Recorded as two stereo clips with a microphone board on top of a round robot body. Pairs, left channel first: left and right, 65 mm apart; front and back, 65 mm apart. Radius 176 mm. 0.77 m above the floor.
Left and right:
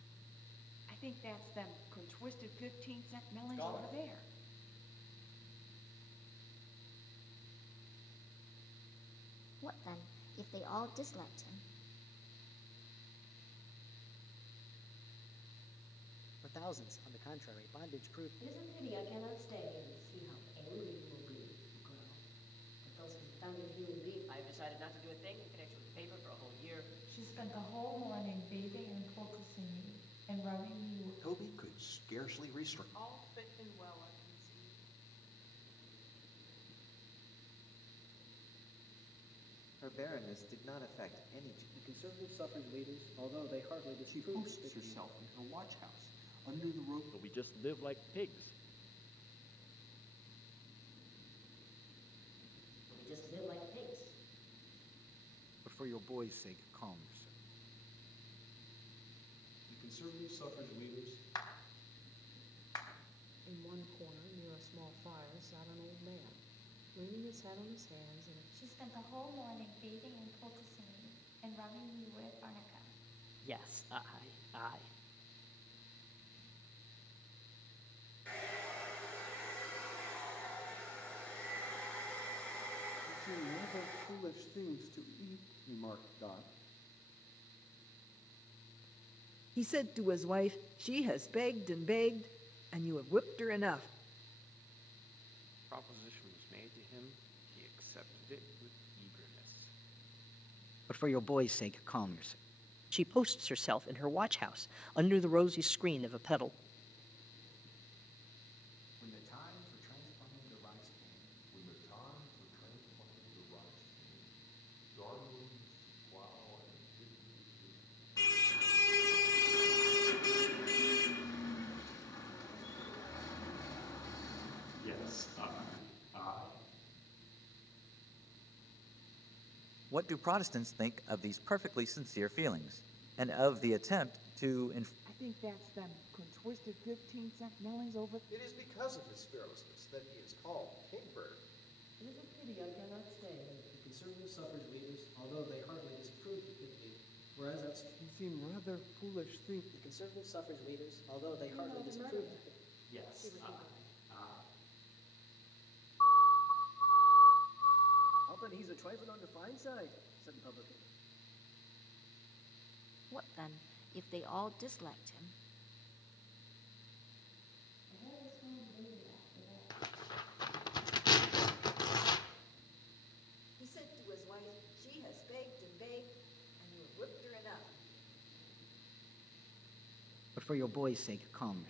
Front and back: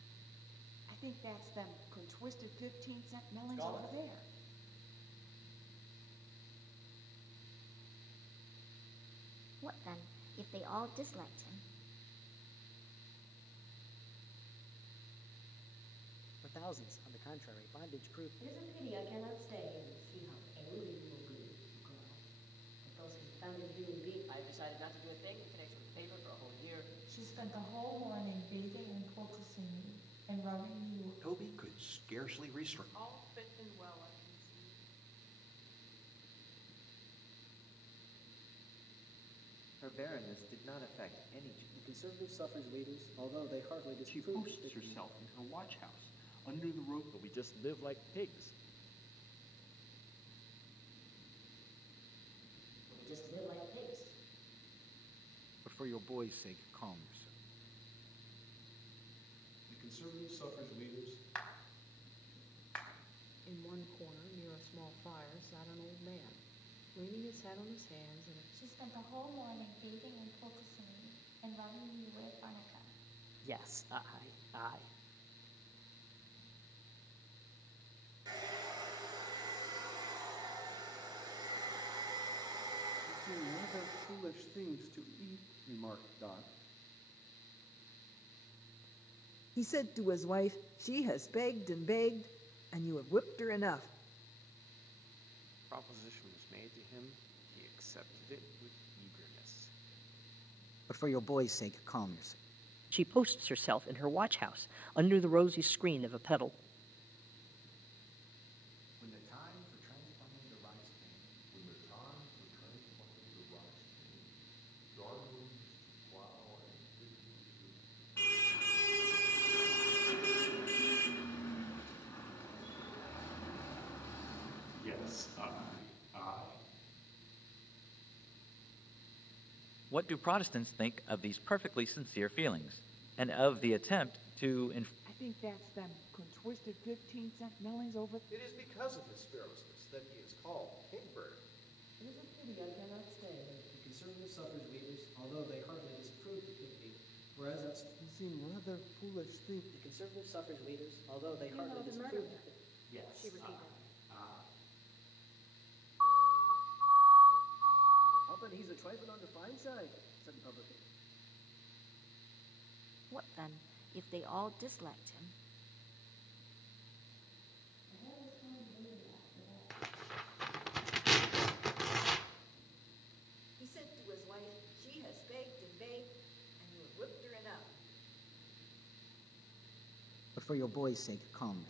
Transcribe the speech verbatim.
I think that's them twisted fifteen cent melons Got over it. there. What then, if they all disliked him? For thousands, on the contrary, bondage proved... It is a pity I cannot stay and see how angry you will be, you girl. But those confounded human beings... I have decided not to do a thing in connection with the paper for a whole year. She spent the whole morning bathing and poulticing you and rubbing you... Toby could scarcely restrain... All fit and well, I can see. Her barrenness did not affect any... The conservative suffrage leaders, although they hardly disproved... She posts herself in her watch house, under the rope... We just live like pigs. We just live like pigs. But for your boy's sake, calm yourself. The conservative suffrage leaders... In one corner, near a small fire, sat an old man, leaning his head on his hands and... She spent the whole morning bathing and poulticing you and rubbing you with arnica. Yes, I, I. It's a lot of foolish things to eat, remarked Dot. He said to his wife, she has begged and begged, and you have whipped her enough. The proposition was made to him. He accepted it with eagerness. But for your boy's sake, calm yourself. She posts herself in her watch house, under the rosy screen of a pedal. When the time for transplanting the rice came, when the time for transplanting the rice came, Darnley used to plow and pick ditches. Yes, I, I. What do Protestants think of these perfectly sincere feelings, and of the attempt to... Inf I think that's them twisted fifteen cent melons over... It is because of his fearlessness that he is called Kingbird. It is a pity I cannot stay. The conservative suffrage leaders, although they hardly disapproved the picnic, whereas that's... You seem rather foolish thing. The conservative suffrage leaders, although they hardly disapproved the picnic... Yes, she repeated. I, I. Often he's a trifle on the fine side, said the publican. What then, if they all disliked him? I had this kind baby after that. He said to his wife, she has begged and begged, and you have whipped her enough. But for your boy's sake, calm yourself.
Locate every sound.
0.9 s a woman speaking: 160° left, 2.5 m
3.5 s a man speaking: 135° left, 5.5 m
9.6 s a woman speaking: 115° left, 1.2 m
16.4 s a man speaking: 50° left, 1.1 m
18.4 s a woman speaking: 110° left, 8 m
24.3 s a man speaking: 170° right, 5.5 m
27.1 s a woman speaking: 150° left, 5.5 m
31.2 s a man speaking: 105° left, 2.5 m
32.9 s a woman speaking: 115° left, 4.5 m
39.8 s a man speaking: 60° left, 2.5 m
41.8 s a man speaking: 150° right, 2.5 m
44.1 s a man speaking: 70° right, 2 m
47.1 s a man speaking: 35° left, 0.8 m
52.9 s a man speaking: 145° left, 8 m
55.6 s a man speaking: 125° right, 0.8 m
59.7 s a man speaking: 80° left, 7 m
61.4 s a clap: 75° left, 4.5 m
63.5 s a woman speaking: 80° right, 2 m
68.5 s a woman speaking: 175° right, 6 m
73.4 s a man speaking: 155° right, 1.3 m
78.2 s a hair dryer: 160° left, 9 m
83.1 s a man speaking: 80° left, 1.8 m
89.6 s a woman speaking: 15° right, 0.8 m
95.7 s a man speaking: 145° right, 1.5 m
100.9 s a man speaking: 20° left, 0.5 m
102.9 s a man speaking: 155° right, 0.5 m
109.0 s a man speaking: 115° left, 7.5 m
111.5 s a man speaking: 95° left, 5 m
118.2 s a car horn: 60° left, 4 m
124.8 s a man speaking: 95° left, 8 m
129.9 s a man speaking: 65° right, 0.6 m
135.1 s a woman speaking: 65° right, 1.3 m
138.3 s a man speaking: 70° left, 3.5 m
142.0 s a woman speaking: 175° right, 5 m
143.7 s a man speaking: 95° left, 8.5 m
148.0 s a man speaking: 25° left, 1.1 m
149.7 s a man speaking: 115° left, 3.5 m
151.5 s a woman speaking: 120° right, 3 m
152.9 s a man speaking: 120° left, 9.5 m
156.0 s a siren: 120° left, 9.5 m; by 158.2 s 130° left, 9 m
158.3 s a man speaking: 50° left, 2.5 m
163.1 s a woman speaking: 145° left, 0.9 m
167.9 s a woman speaking: 50° left, 8 m
169.7 s tearing paper: 90° left, 0.8 m
173.6 s a woman speaking: 100° left, 5.5 m
180.4 s a man speaking: 15° right, 0.8 m